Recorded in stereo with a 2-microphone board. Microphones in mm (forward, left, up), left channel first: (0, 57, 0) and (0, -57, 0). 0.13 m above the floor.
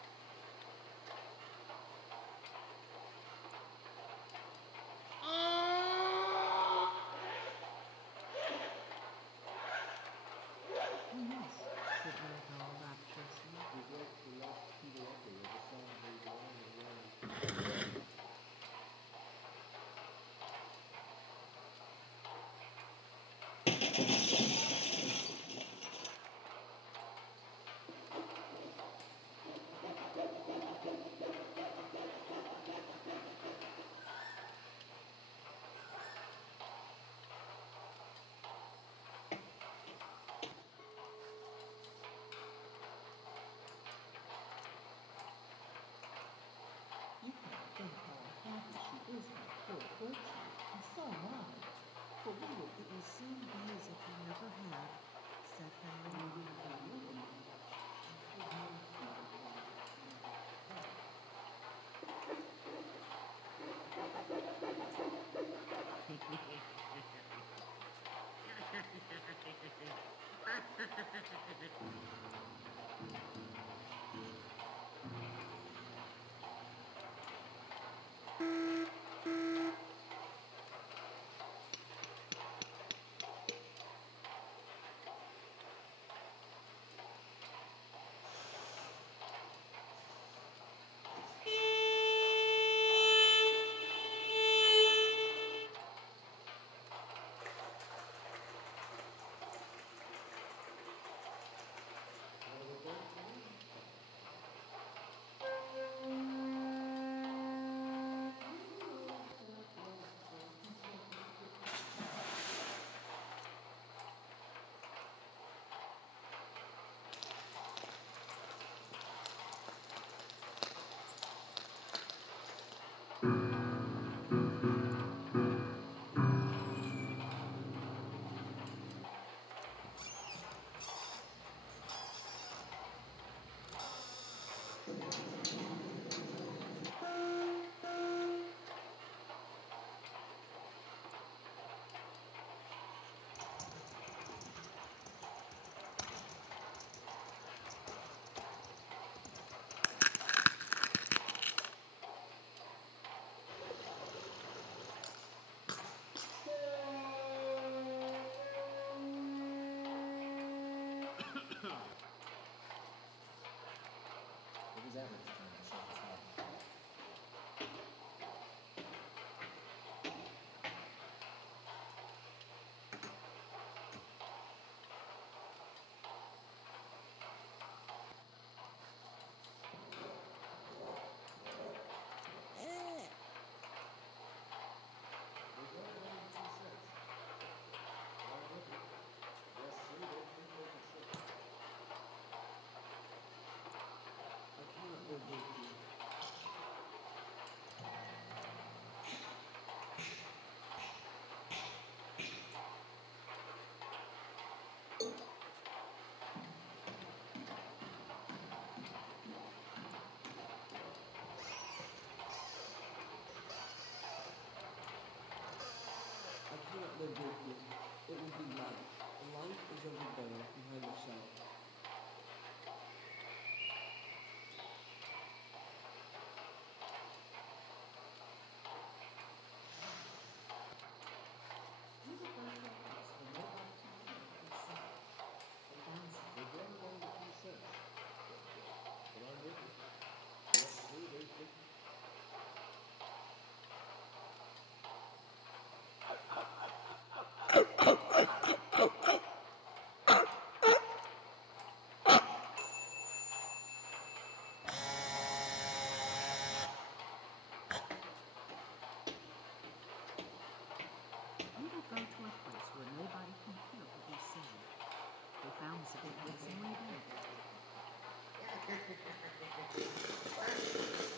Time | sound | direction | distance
5.2 | a scream | centre (ahead or behind) | 1.7 m
7.0 | a zipper | 15° left (ahead or behind) | 9 m
11.1 | a woman speaking | 10° right (ahead or behind) | 1.4 m
13.7 | a man speaking | 55° right (ahead or behind) | 2.5 m
17.2 | a drawer | 15° right (ahead or behind) | 0.7 m
23.7 | breaking glass | 65° left (ahead or behind) | 0.8 m
27.9 | sawing | 85° right | 6 m
33.9 | a bird | 70° right (ahead or behind) | 4.5 m
39.3 | footsteps | 85° left | 1.0 m
40.8 | a clink | 10° left (ahead or behind) | 7 m
47.2 | a woman speaking | 40° right (ahead or behind) | 4 m
52.8 | a woman speaking | 25° left (ahead or behind) | 1.5 m
56.0 | a man speaking | 45° right (ahead or behind) | 6.5 m
62.0 | sawing | 10° right (ahead or behind) | 5 m
66.1 | laughter | 15° left (ahead or behind) | 1.7 m
71.8 | a piano | 20° right (ahead or behind) | 0.7 m
78.4 | an alarm | 20° right (ahead or behind) | 1.6 m
81.7 | tapping | 45° right (ahead or behind) | 1.0 m
88.2 | a whoosh | 75° right (ahead or behind) | 6.5 m
91.5 | a violin | 70° left (ahead or behind) | 0.8 m
97.4 | a splash | 5° right (ahead or behind) | 3.5 m
102.3 | a man speaking | 70° right (ahead or behind) | 9 m
105.4 | a flute | 5° right (ahead or behind) | 9 m
108.4 | a woman speaking | 75° right (ahead or behind) | 9.5 m
111.7 | a splash | 10° left (ahead or behind) | 8 m
117.1 | frying | 5° right (ahead or behind) | 3.5 m
123.2 | a piano | 20° left (ahead or behind) | 1.0 m
129.7 | a squeak | 40° left (ahead or behind) | 5.5 m
134.9 | knocking | 40° left (ahead or behind) | 1.8 m
137.0 | an alarm | 20° left (ahead or behind) | 5.5 m
143.3 | typing on a keyboard | 40° left (ahead or behind) | 3.5 m
149.8 | a crack | 20° left (ahead or behind) | 0.5 m
153.5 | dripping | 35° left (ahead or behind) | 5.5 m
155.0 | a dropped coin | 40° left (ahead or behind) | 6.5 m
156.4 | a shout | 55° right (ahead or behind) | 4.5 m
158.3 | a flute | 70° right (ahead or behind) | 7.5 m
161.2 | a cough | 5° left (ahead or behind) | 1.7 m
164.8 | a man speaking | 20° left (ahead or behind) | 5 m
166.4 | footsteps | 25° left (ahead or behind) | 8 m
172.9 | a cupboard door | 25° right (ahead or behind) | 1.2 m
179.7 | writing | 65° right (ahead or behind) | 7 m
182.5 | a squeak | centre (ahead or behind) | 0.6 m
185.5 | a man speaking | 75° right (ahead or behind) | 7.5 m
191.1 | a dropped coin | 50° right (ahead or behind) | 0.7 m
194.6 | a man speaking | 10° right (ahead or behind) | 5 m
196.2 | dripping | 45° right (ahead or behind) | 8 m
197.7 | a microwave | 65° left (ahead or behind) | 2.5 m
199.0 | tape being pulled | 70° right (ahead or behind) | 7 m
205.0 | a cowbell | 35° right (ahead or behind) | 0.6 m
206.3 | footsteps | 65° right (ahead or behind) | 6.5 m
211.0 | a squeak | 30° right (ahead or behind) | 5 m
216.5 | a man speaking | 45° right (ahead or behind) | 4.5 m
222.9 | a bird | 35° right (ahead or behind) | 8 m
229.6 | a zipper | 40° right (ahead or behind) | 7.5 m
232.0 | a woman speaking | 50° right (ahead or behind) | 7 m
236.3 | a man speaking | 5° right (ahead or behind) | 3.5 m
240.5 | hammering | 40° left (ahead or behind) | 0.9 m
246.0 | a dog barking | 45° right (ahead or behind) | 3.5 m
247.5 | a dog barking | 55° left (ahead or behind) | 0.6 m
252.3 | a chime | 20° right (ahead or behind) | 4 m
254.6 | a camera shutter | 5° right (ahead or behind) | 1.9 m
257.9 | footsteps | 15° right (ahead or behind) | 2.5 m
261.6 | a woman speaking | 15° right (ahead or behind) | 1.3 m
266.0 | laughter | 30° right (ahead or behind) | 6 m
269.7 | a pop | 35° right (ahead or behind) | 6.5 m